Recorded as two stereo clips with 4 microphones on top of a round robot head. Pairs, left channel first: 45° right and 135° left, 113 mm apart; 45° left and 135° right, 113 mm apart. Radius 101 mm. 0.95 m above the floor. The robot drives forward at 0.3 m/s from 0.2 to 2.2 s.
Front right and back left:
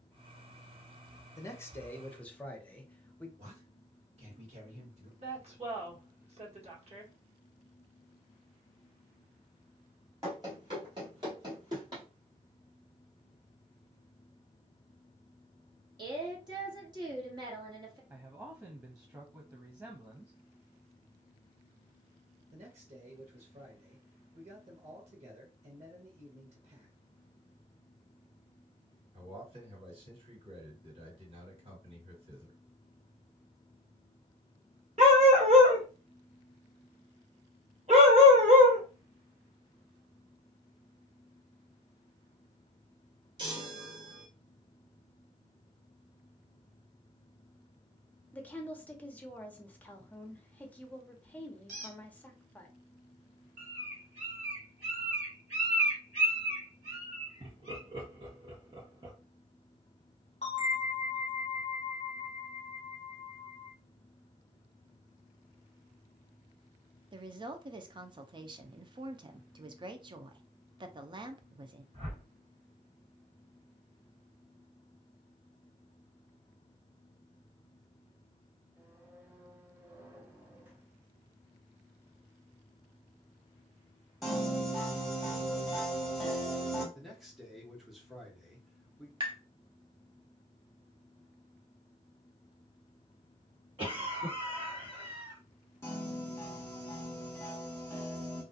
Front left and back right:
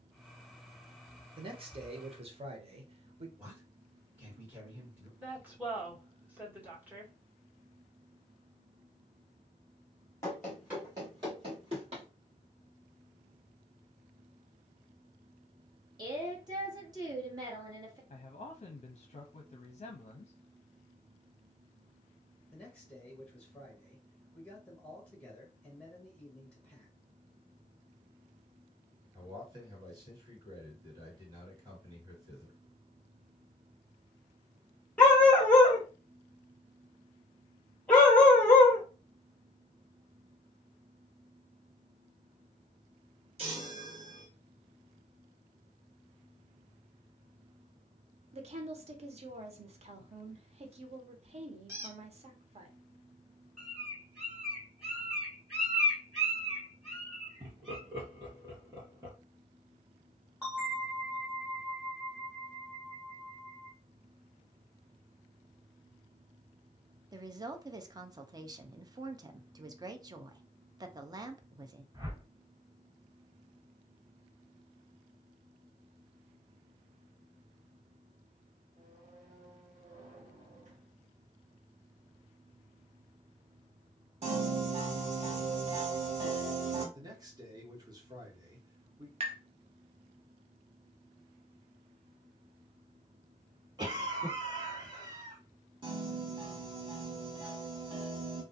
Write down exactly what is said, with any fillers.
The next day, which was Friday, we... What? Can't we carry him through? That's well, said the doctor. It doesn't do to meddle in an affair. I have often been struck with the resemblance. The next day, which was Friday, we got them all together and met in the evening to pack. How often have I since regretted that I did not accompany her thither. The candlestick is yours, Miss Calhoun, if you will repay me for my sacrifice. The result of his consultation informed him, to his great joy, that the lamp was in. The next day, which was Friday, we...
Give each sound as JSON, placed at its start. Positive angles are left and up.
{"t": 1.4, "sound": "a man speaking", "azimuth_deg": -105, "distance_m": 0.8}
{"t": 3.4, "sound": "a man speaking", "azimuth_deg": 160, "distance_m": 1.5}
{"t": 5.2, "sound": "a woman speaking", "azimuth_deg": 150, "distance_m": 1.4}
{"t": 10.2, "sound": "running footsteps", "azimuth_deg": 85, "distance_m": 0.9}
{"t": 16.0, "sound": "a woman speaking", "azimuth_deg": 180, "distance_m": 1.4}
{"t": 18.1, "sound": "a man speaking", "azimuth_deg": 70, "distance_m": 0.5}
{"t": 22.5, "sound": "a man speaking", "azimuth_deg": 125, "distance_m": 0.9}
{"t": 29.1, "sound": "a man speaking", "azimuth_deg": 165, "distance_m": 1.9}
{"t": 35.0, "sound": "a dog barking", "azimuth_deg": 115, "distance_m": 0.5}
{"t": 43.4, "sound": "a chime", "azimuth_deg": -175, "distance_m": 0.8}
{"t": 48.3, "sound": "a woman speaking", "azimuth_deg": -120, "distance_m": 0.8}
{"t": 51.7, "sound": "a squeak", "azimuth_deg": 160, "distance_m": 1.3}
{"t": 53.6, "sound": "a bird", "azimuth_deg": 135, "distance_m": 1.5}
{"t": 57.4, "sound": "laughter", "azimuth_deg": 170, "distance_m": 1.2}
{"t": 60.4, "sound": "a bell", "azimuth_deg": -55, "distance_m": 0.6}
{"t": 67.1, "sound": "a woman speaking", "azimuth_deg": 175, "distance_m": 0.5}
{"t": 71.9, "sound": "a whoosh", "azimuth_deg": 170, "distance_m": 1.8}
{"t": 78.8, "sound": "a squeak", "azimuth_deg": -150, "distance_m": 0.7}
{"t": 84.2, "sound": "a piano", "azimuth_deg": -135, "distance_m": 1.6}
{"t": 87.0, "sound": "a man speaking", "azimuth_deg": -135, "distance_m": 1.0}
{"t": 89.2, "sound": "tapping", "azimuth_deg": -175, "distance_m": 0.5}
{"t": 93.8, "sound": "a cough", "azimuth_deg": 175, "distance_m": 2.0}
{"t": 95.8, "sound": "a piano", "azimuth_deg": -110, "distance_m": 1.3}